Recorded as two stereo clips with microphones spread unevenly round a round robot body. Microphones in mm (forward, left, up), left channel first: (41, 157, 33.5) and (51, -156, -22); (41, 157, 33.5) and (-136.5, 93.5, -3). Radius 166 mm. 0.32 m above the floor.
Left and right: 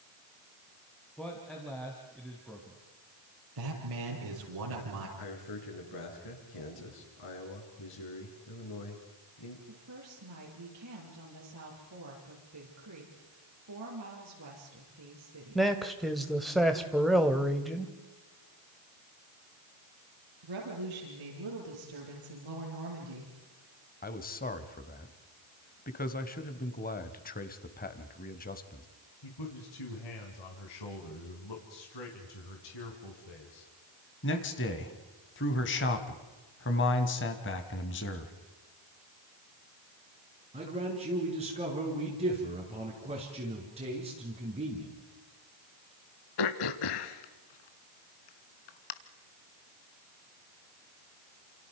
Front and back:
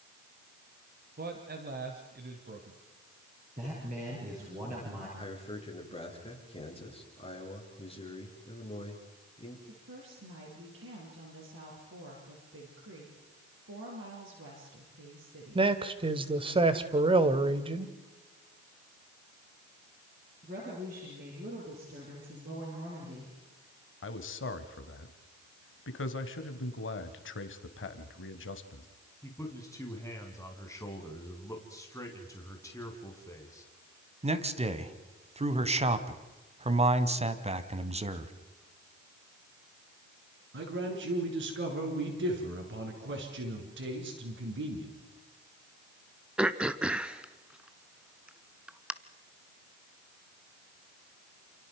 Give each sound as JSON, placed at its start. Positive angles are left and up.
{"t": 1.2, "sound": "a man speaking", "azimuth_deg": -175, "distance_m": 2.0}
{"t": 3.6, "sound": "a man speaking", "azimuth_deg": -95, "distance_m": 9.0}
{"t": 5.2, "sound": "a man speaking", "azimuth_deg": 80, "distance_m": 6.5}
{"t": 9.7, "sound": "a woman speaking", "azimuth_deg": -130, "distance_m": 7.0}
{"t": 15.6, "sound": "a man speaking", "azimuth_deg": -165, "distance_m": 1.5}
{"t": 20.4, "sound": "a woman speaking", "azimuth_deg": -105, "distance_m": 7.0}
{"t": 24.0, "sound": "a man speaking", "azimuth_deg": 25, "distance_m": 1.9}
{"t": 29.2, "sound": "a man speaking", "azimuth_deg": 95, "distance_m": 3.5}
{"t": 34.2, "sound": "a man speaking", "azimuth_deg": 150, "distance_m": 2.0}
{"t": 40.5, "sound": "a man speaking", "azimuth_deg": -160, "distance_m": 5.0}
{"t": 46.4, "sound": "throat clearing", "azimuth_deg": 115, "distance_m": 1.2}